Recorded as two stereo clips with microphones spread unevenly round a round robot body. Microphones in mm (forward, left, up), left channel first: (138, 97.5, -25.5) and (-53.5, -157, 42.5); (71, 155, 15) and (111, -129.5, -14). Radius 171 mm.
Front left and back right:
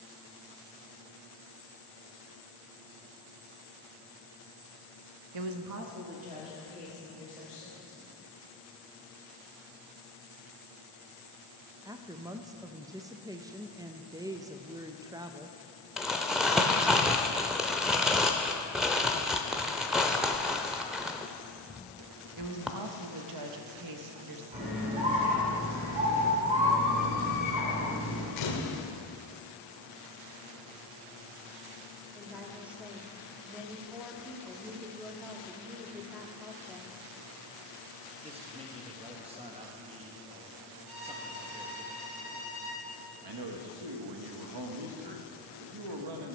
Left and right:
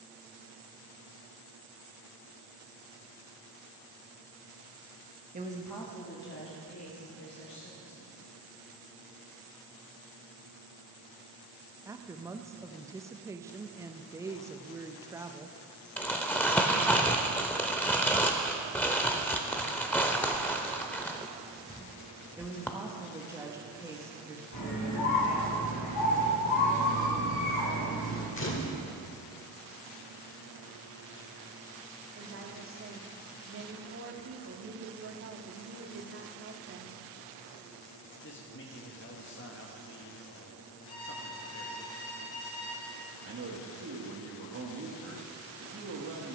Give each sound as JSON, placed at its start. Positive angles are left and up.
{"t": 5.3, "sound": "a woman speaking", "azimuth_deg": -140, "distance_m": 0.9}
{"t": 11.8, "sound": "a woman speaking", "azimuth_deg": -35, "distance_m": 0.7}
{"t": 16.0, "sound": "crumpling", "azimuth_deg": 165, "distance_m": 0.5}
{"t": 22.4, "sound": "a woman speaking", "azimuth_deg": -160, "distance_m": 1.1}
{"t": 24.5, "sound": "a scream", "azimuth_deg": 160, "distance_m": 4.0}
{"t": 28.4, "sound": "a camera shutter", "azimuth_deg": 50, "distance_m": 2.0}
{"t": 32.1, "sound": "a woman speaking", "azimuth_deg": -40, "distance_m": 1.7}
{"t": 38.2, "sound": "a man speaking", "azimuth_deg": 155, "distance_m": 1.2}
{"t": 40.9, "sound": "a violin", "azimuth_deg": 175, "distance_m": 6.0}
{"t": 43.2, "sound": "a man speaking", "azimuth_deg": -120, "distance_m": 1.5}